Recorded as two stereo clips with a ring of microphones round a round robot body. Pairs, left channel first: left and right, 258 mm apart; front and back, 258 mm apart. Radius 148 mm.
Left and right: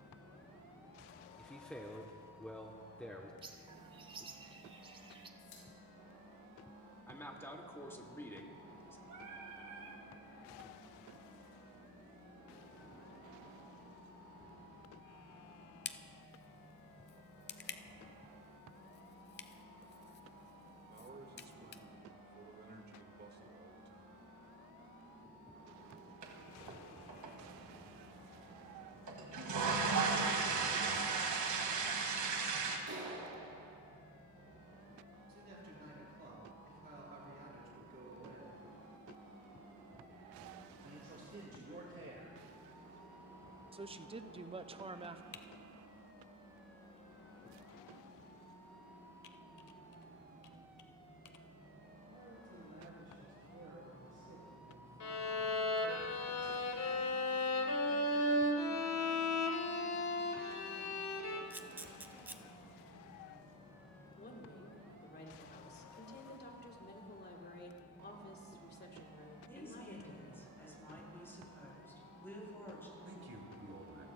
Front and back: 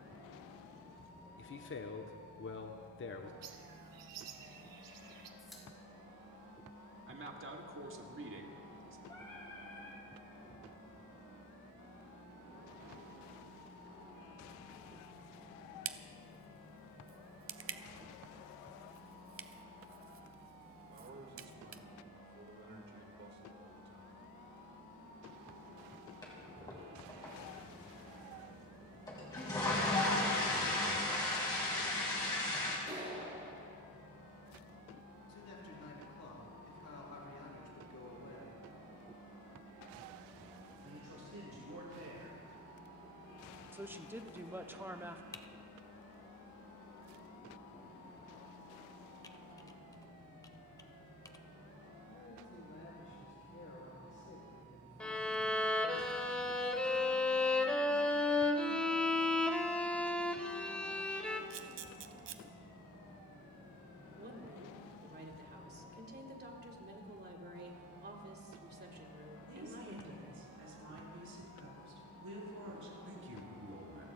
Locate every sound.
1.4 s a man speaking: 5° left, 1.0 m
3.4 s a bird: 160° right, 1.1 m
5.4 s a pop: 90° left, 4.5 m
7.1 s a man speaking: 170° left, 1.8 m
9.1 s singing: 75° right, 2 m
15.8 s a crack: 140° left, 0.7 m
20.9 s a man speaking: 135° right, 1.8 m
26.2 s a toilet flushing: 75° right, 2 m
32.9 s a clap: 115° right, 4 m
35.3 s a man speaking: 30° right, 3.5 m
40.8 s a man speaking: 145° right, 2 m
43.7 s a woman speaking: 110° right, 0.7 m
45.3 s typing on a keyboard: 75° left, 0.7 m
52.1 s a man speaking: 45° right, 2.5 m
55.0 s a violin: 85° left, 1.5 m
61.5 s a camera shutter: 175° right, 0.8 m
64.2 s a woman speaking: 135° left, 2.5 m
69.5 s a woman speaking: 170° left, 6.5 m
73.0 s a man speaking: 130° right, 3 m